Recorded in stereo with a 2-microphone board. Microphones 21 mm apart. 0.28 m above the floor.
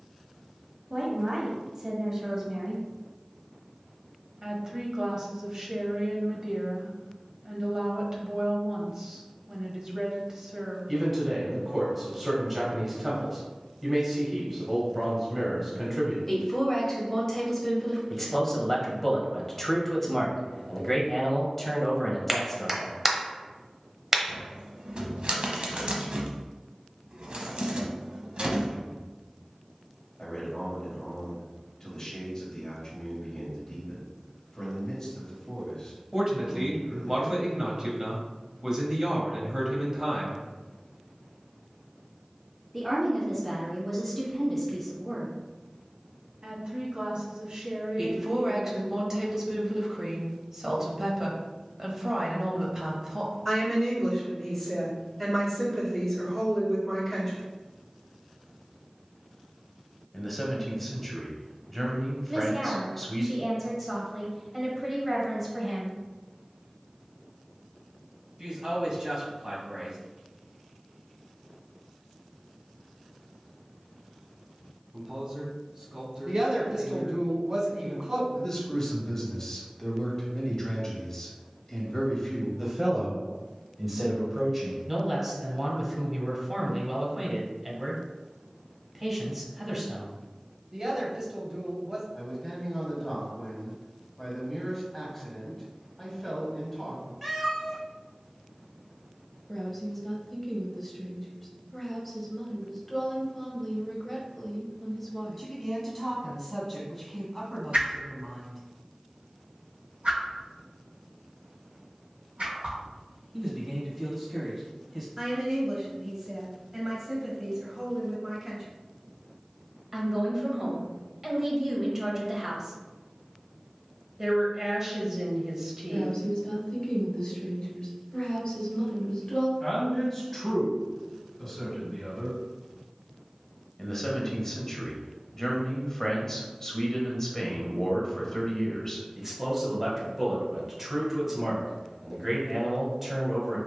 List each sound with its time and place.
0.9 s a woman speaking: 30° right (ahead or behind), 1.2 m
4.4 s a woman speaking: 35° right (ahead or behind), 1.0 m
10.9 s a man speaking: 5° right (ahead or behind), 1.3 m
16.3 s a woman speaking: 15° left (ahead or behind), 1.2 m
18.1 s a man speaking: 10° left (ahead or behind), 1.0 m
22.3 s a clap: 15° right (ahead or behind), 0.8 m
24.3 s a cupboard door: 60° right (ahead or behind), 0.8 m
30.2 s a man speaking: 20° left (ahead or behind), 1.7 m
36.1 s a man speaking: 30° right (ahead or behind), 1.4 m
42.7 s a woman speaking: centre (ahead or behind), 1.8 m
46.4 s a woman speaking: 55° right (ahead or behind), 1.9 m
48.0 s a woman speaking: 25° right (ahead or behind), 1.1 m
53.5 s a woman speaking: 5° left (ahead or behind), 2 m
60.1 s a man speaking: 5° left (ahead or behind), 1.3 m
62.3 s a woman speaking: 10° right (ahead or behind), 1.5 m
68.4 s a woman speaking: 40° right (ahead or behind), 1.8 m
74.9 s a man speaking: 45° right (ahead or behind), 1.8 m
76.2 s a woman speaking: 40° right (ahead or behind), 1.9 m
78.3 s a man speaking: 25° left (ahead or behind), 1.3 m
82.6 s a man speaking: 10° right (ahead or behind), 1.0 m
84.9 s a man speaking: 20° right (ahead or behind), 1.5 m
90.7 s a woman speaking: 30° right (ahead or behind), 1.2 m
92.1 s a man speaking: 15° left (ahead or behind), 1.6 m
97.2 s a cat meowing: 5° right (ahead or behind), 1.8 m
99.5 s a woman speaking: 5° left (ahead or behind), 1.0 m
105.4 s a woman speaking: centre (ahead or behind), 1.4 m
107.7 s a whoosh: 85° right, 2 m
113.3 s a man speaking: 10° right (ahead or behind), 1.7 m
115.2 s a woman speaking: 30° right (ahead or behind), 1.3 m
119.9 s a woman speaking: 25° right (ahead or behind), 1.1 m
124.2 s a woman speaking: 25° right (ahead or behind), 1.0 m
125.9 s a woman speaking: 45° left (ahead or behind), 1.8 m
129.6 s a man speaking: 15° left (ahead or behind), 2 m
133.8 s a man speaking: 20° left (ahead or behind), 1.0 m
139.2 s a man speaking: 15° right (ahead or behind), 1.7 m